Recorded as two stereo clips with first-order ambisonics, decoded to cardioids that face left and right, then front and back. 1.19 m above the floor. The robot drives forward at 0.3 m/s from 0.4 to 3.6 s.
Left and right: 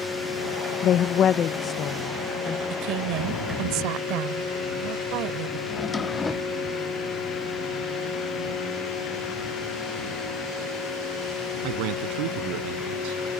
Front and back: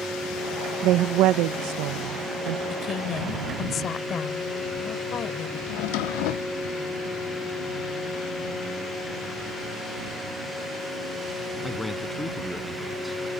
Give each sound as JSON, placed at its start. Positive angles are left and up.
{"t": 0.8, "sound": "a woman speaking", "azimuth_deg": 140}
{"t": 2.7, "sound": "a woman speaking", "azimuth_deg": -55}
{"t": 5.7, "sound": "a drawer", "azimuth_deg": 15}
{"t": 11.6, "sound": "a man speaking", "azimuth_deg": -85}